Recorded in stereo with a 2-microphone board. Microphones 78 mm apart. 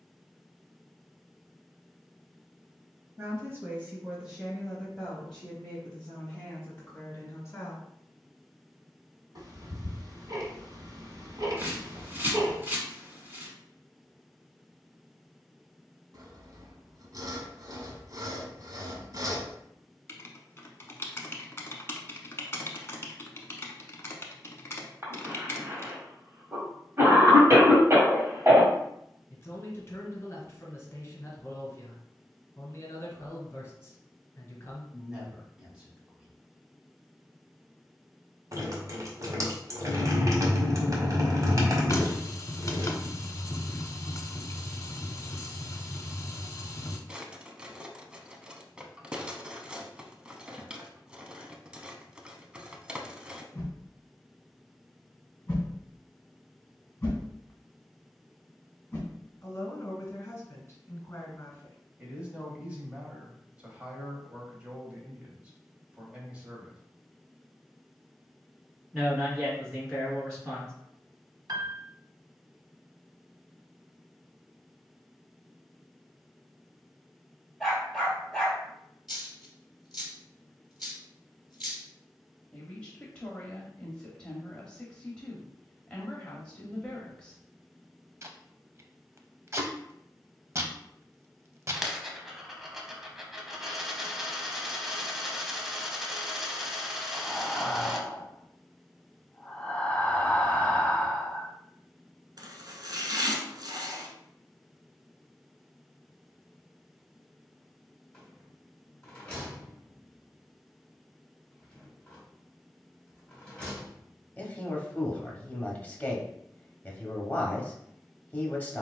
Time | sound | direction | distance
3.2 | a woman speaking | 35° right (ahead or behind) | 1.3 m
9.3 | ticking | 50° right (ahead or behind) | 1.6 m
11.6 | a bird | 30° right (ahead or behind) | 1.4 m
16.1 | sawing | 50° right (ahead or behind) | 1.1 m
20.1 | writing | 35° left (ahead or behind) | 0.8 m
25.0 | a cough | 35° right (ahead or behind) | 1.7 m
29.3 | a man speaking | 35° left (ahead or behind) | 1.8 m
34.9 | a man speaking | 10° right (ahead or behind) | 2.0 m
38.5 | dripping | 45° right (ahead or behind) | 1.4 m
41.9 | a running tap | 40° left (ahead or behind) | 0.8 m
47.1 | a drawer | 15° right (ahead or behind) | 0.5 m
53.5 | a whoosh | 30° left (ahead or behind) | 2.5 m
59.4 | a woman speaking | 35° left (ahead or behind) | 2.5 m
62.0 | a man speaking | 20° right (ahead or behind) | 1.4 m
68.9 | a man speaking | centre (ahead or behind) | 1.8 m
71.5 | a piano | 55° right (ahead or behind) | 0.6 m
77.6 | a dog barking | 5° left (ahead or behind) | 2.0 m
79.1 | a dropped coin | 5° right (ahead or behind) | 2 m
82.5 | a woman speaking | 15° left (ahead or behind) | 1.0 m
88.2 | tape being pulled | 40° right (ahead or behind) | 0.5 m
91.7 | a dropped coin | 5° right (ahead or behind) | 0.8 m
97.1 | breathing | 20° left (ahead or behind) | 0.7 m
102.4 | chopping | 60° right (ahead or behind) | 0.9 m
108.1 | a rattle | 15° left (ahead or behind) | 1.9 m
114.4 | a man speaking | 20° left (ahead or behind) | 1.1 m